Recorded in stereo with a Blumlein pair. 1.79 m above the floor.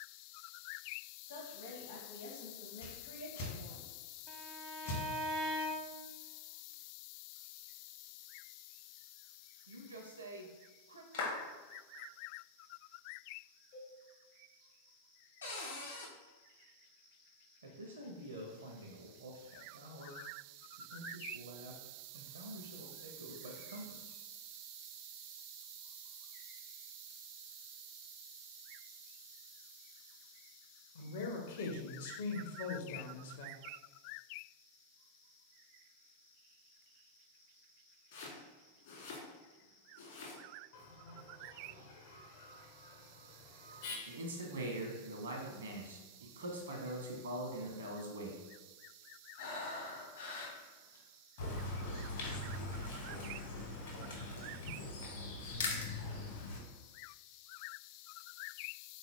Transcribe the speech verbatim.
Such ready acquiescence was meant to create one. You just say, crypto. At this idea of finding a lost power, the princess laughed and found herself echoed by the company. On rare occasion, the stream flows down this valley. An instant later, the light vanished, eclipsed by those who followed in Bella's wake.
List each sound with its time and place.
1.3 s a woman speaking: 70° left, 1.7 m
2.8 s a whoosh: 55° left, 1.3 m
4.3 s a violin: 25° right, 0.5 m
9.7 s a woman speaking: 70° right, 0.6 m
11.1 s a clap: 60° left, 1.1 m
13.7 s a cowbell: 65° left, 1.5 m
15.4 s a cupboard door: 70° left, 0.7 m
17.6 s a man speaking: 65° right, 0.6 m
30.9 s a man speaking: 60° left, 0.8 m
38.1 s chopping: 55° left, 1.5 m
40.7 s a bell: 55° left, 0.8 m
44.1 s a man speaking: 65° right, 0.9 m
49.4 s breathing: 70° left, 1.8 m
51.4 s a bird: 65° left, 1.6 m
55.6 s chewing: 70° left, 0.6 m